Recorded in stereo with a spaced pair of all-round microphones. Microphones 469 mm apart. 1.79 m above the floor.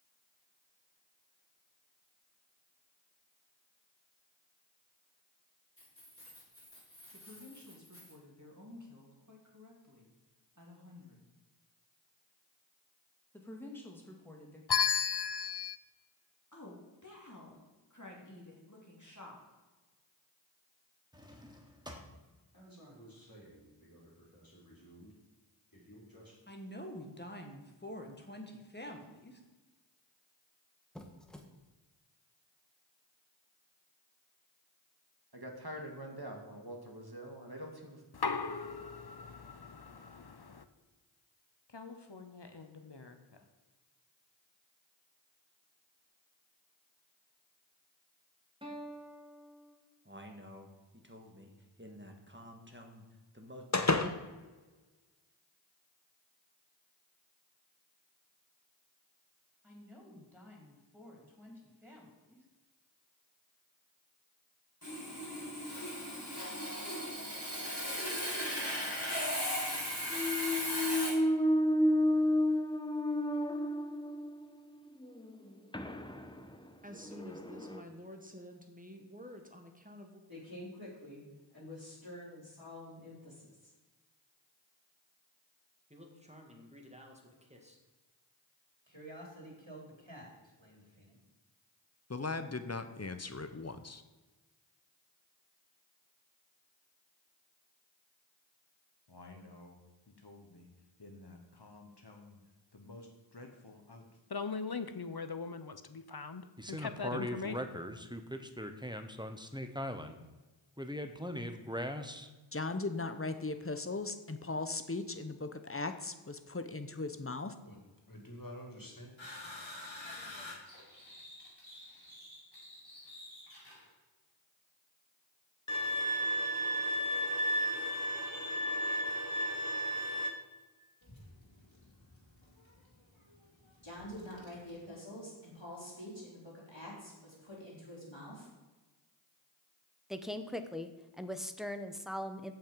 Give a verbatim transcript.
The provincials reported their own killed quite correctly, at a hundred. The provincials reported their... "Oh, the hell!" cried Edith, looking shocked. "As I was saying," the other professor resumed, "if you'll just..." "I know we dine with four and twenty families." I got tired and run down while Walter was ill, and I don't seem to... California and America. Oh, I know, he told me, in that calm tone, the most... "I know we dine with four and twenty families." As soon as this, my lord said unto me words on account of... They came quickly, and with stern and solemn emphasis. He looked charming and greeted Alice with a kiss. "Curiosity killed the cat," explained Fanny. The lad did not answer at once. "I know," he told me, in that calm tone, "the most dreadful out..." But only Link knew where the woman was to be found. He sent a party of wreckers who pitched their camps on Snake Island, where they had plenty of grass. John did not write the epistles, and Paul's speech in the book of Acts was put into his mouth. But I do not understand. John did not write the epistles, and Paul's speech in the book of Acts was put into his mouth. They came quickly, and with stern and solemn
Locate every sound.
5.8 s keys jangling: 30° left (ahead or behind), 4 m
7.1 s a woman speaking: 40° right (ahead or behind), 2 m
13.3 s a woman speaking: 5° left (ahead or behind), 2 m
14.7 s a bell: 60° left (ahead or behind), 0.5 m
16.5 s a woman speaking: 40° left (ahead or behind), 3 m
21.1 s a drawer: 10° right (ahead or behind), 1.4 m
22.5 s a man speaking: 45° left (ahead or behind), 4.5 m
26.5 s a woman speaking: 20° left (ahead or behind), 1.5 m
30.9 s a squeak: centre (ahead or behind), 1.2 m
35.3 s a man speaking: 55° right (ahead or behind), 1.9 m
38.1 s knocking: 55° left (ahead or behind), 0.6 m
41.7 s a woman speaking: 60° left (ahead or behind), 0.9 m
48.6 s a guitar: 10° right (ahead or behind), 2 m
50.0 s a man speaking: 25° right (ahead or behind), 1.5 m
53.7 s a door slam: 35° left (ahead or behind), 0.8 m
59.6 s a woman speaking: 5° right (ahead or behind), 3.5 m
64.8 s sawing: 60° left (ahead or behind), 3.5 m
70.1 s a clunk: 10° left (ahead or behind), 0.7 m
76.8 s a woman speaking: 20° right (ahead or behind), 0.9 m
80.3 s a woman speaking: 50° right (ahead or behind), 4.5 m
85.9 s a man speaking: 15° right (ahead or behind), 1.7 m
88.9 s a man speaking: 75° right (ahead or behind), 3.5 m
92.1 s a man speaking: 35° left (ahead or behind), 0.7 m
99.1 s a man speaking: 55° left (ahead or behind), 1.1 m
104.3 s a woman speaking: 55° left (ahead or behind), 0.7 m
106.6 s a man speaking: 10° right (ahead or behind), 0.9 m
112.5 s a woman speaking: 30° left (ahead or behind), 0.7 m
117.7 s a man speaking: 45° left (ahead or behind), 2.5 m
119.2 s crushing: 75° left (ahead or behind), 2.5 m
120.7 s cutlery clinking: 60° left (ahead or behind), 5 m
125.7 s a violin: 35° left (ahead or behind), 1.5 m
131.0 s a child speaking: 80° left, 3 m
133.8 s a woman speaking: 70° left (ahead or behind), 4.5 m
140.1 s a woman speaking: centre (ahead or behind), 0.7 m